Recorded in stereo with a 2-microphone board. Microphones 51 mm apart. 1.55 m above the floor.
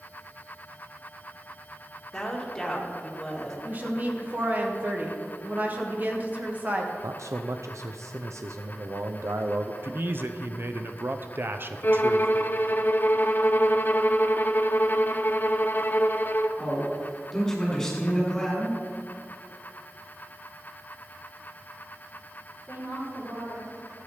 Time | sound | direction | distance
2.1 | a woman speaking | 10° left (ahead or behind) | 2 m
3.6 | a woman speaking | 35° right (ahead or behind) | 1.5 m
7.0 | a man speaking | 75° right (ahead or behind) | 0.5 m
9.8 | a man speaking | 45° right (ahead or behind) | 0.7 m
11.8 | a violin | 40° left (ahead or behind) | 0.6 m
16.6 | a man speaking | 5° left (ahead or behind) | 5 m
22.7 | a woman speaking | 65° right (ahead or behind) | 4 m